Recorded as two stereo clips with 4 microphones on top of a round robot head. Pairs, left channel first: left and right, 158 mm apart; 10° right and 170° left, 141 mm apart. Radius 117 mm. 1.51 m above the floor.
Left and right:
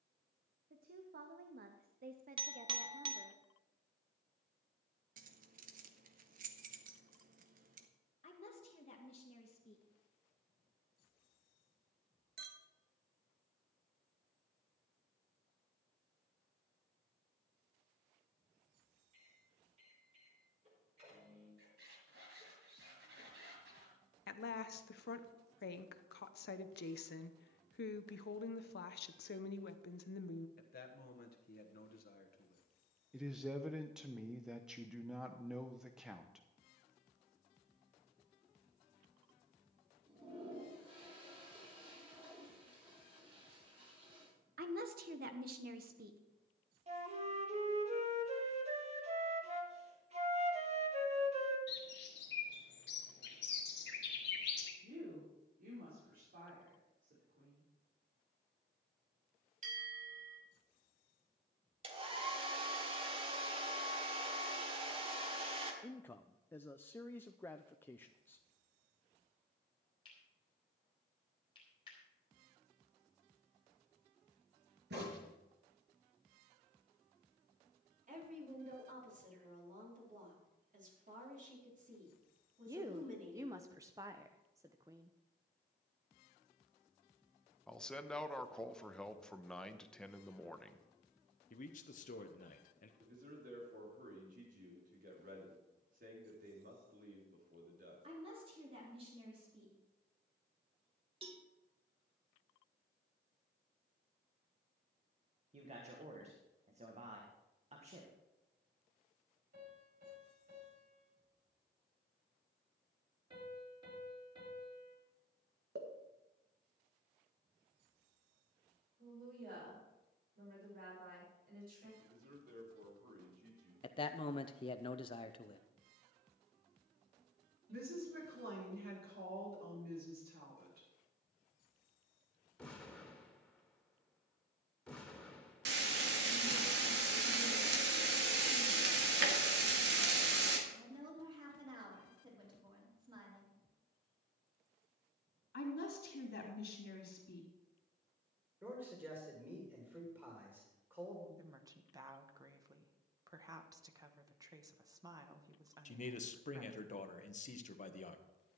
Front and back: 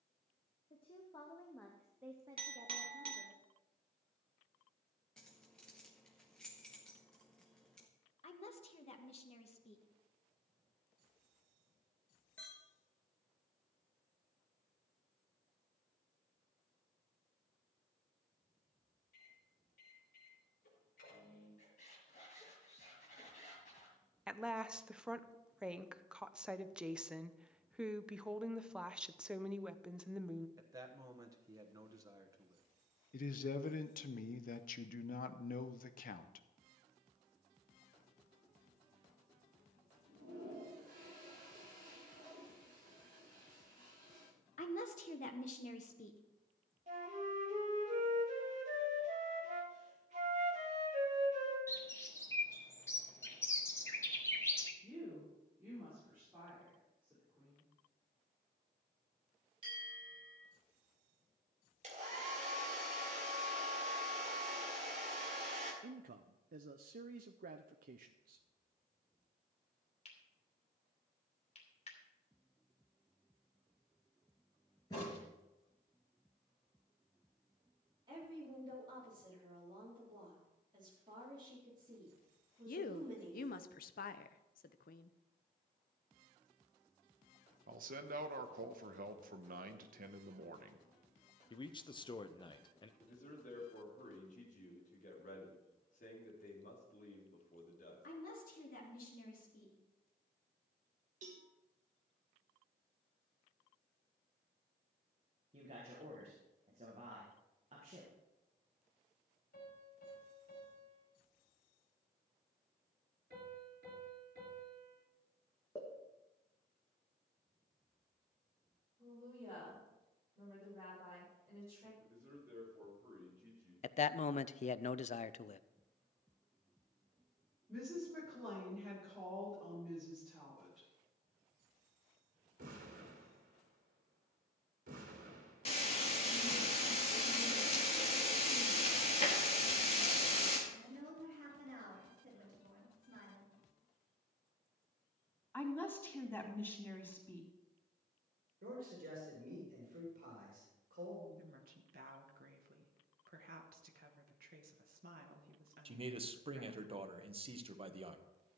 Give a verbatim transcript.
The two following months they spent together at Hamburg. I must hear that missionary speak. At last, the front rank caught sight of Jason, who, beholding the flash of so many weapons in the moon... At that moment, he had no desire to live. It is evident to me that you do not know the Count. I must hear that missionary speak. You, you must perspire, said the queen. Income is a series of gratifications. Every window opposite her along the block, as far as she could see, was you, illuminated. You must perspire, said the queen. I'll send out our call for help from nine to ten in the morning. He reached the store at night, and the visitor therefore hurried Chiju to get ready, saying that they must leave before the dusk. I must hear that missionary speak. You got your orders, and so have I. Up ship. Hallelujah, murmured the rabbi, and a strength. The visitor therefore hurried Chiju. At that moment, he had no desire to live. Missus McLean had called on Missus Talbot. I know for half an hour, said Winterbourne, smiling. I must hear that missionary speak. York suggested meat and fruit pies, cold. The merchant bowed gravely, perhaps to cover the trace of a smile he was. She made a spring at her daughter and seized her by the arm.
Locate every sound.
0.7 s a woman speaking: 60° right, 1.0 m; by 3.4 s 150° right, 1.0 m
2.4 s a clink: 135° right, 0.9 m
5.2 s keys jangling: 95° right, 0.7 m
8.2 s a woman speaking: 30° left, 1.6 m
12.4 s a clink: 90° right, 1.1 m
19.1 s a microwave: 30° right, 5.5 m
21.6 s a squeak: 60° right, 2.5 m
24.3 s a woman speaking: 90° left, 0.8 m
30.6 s a man speaking: 105° left, 1.3 m
33.1 s a man speaking: 5° right, 0.6 m
40.1 s a toilet flushing: 145° right, 5.5 m
44.6 s a woman speaking: 55° right, 1.0 m
46.9 s a flute: 135° right, 1.7 m
51.7 s a bird: 60° left, 1.6 m
54.8 s a woman speaking: 110° right, 4.5 m
59.6 s a bell: 125° right, 6.5 m
61.8 s a hair dryer: 135° right, 1.6 m
65.8 s a man speaking: 165° left, 0.5 m
70.0 s cutlery clinking: 25° left, 3 m
74.9 s a crack: 80° right, 6.5 m
78.1 s a woman speaking: 120° right, 4.5 m
82.7 s a woman speaking: 15° right, 0.5 m
87.7 s a man speaking: 175° left, 0.9 m
91.5 s a man speaking: 45° left, 0.7 m
93.0 s a man speaking: 45° right, 3 m
98.0 s a woman speaking: 30° right, 3.5 m
101.2 s a cowbell: 140° right, 1.7 m
105.5 s a man speaking: 135° right, 1.7 m
109.5 s a piano: 45° right, 5 m
113.3 s a piano: 150° right, 4.5 m
115.8 s a pop: 80° right, 1.7 m
119.0 s a woman speaking: 110° right, 6 m
122.0 s a man speaking: 110° right, 4 m
123.8 s a man speaking: 30° left, 0.5 m
127.7 s a woman speaking: 100° right, 5 m
132.6 s an explosion: 175° left, 2.5 m
135.7 s frying: 70° right, 1.5 m
140.7 s a woman speaking: 150° right, 4 m
145.5 s a woman speaking: 65° left, 3 m
148.6 s a man speaking: 165° right, 3 m
151.4 s a woman speaking: 155° right, 1.2 m
155.8 s a man speaking: 125° left, 1.2 m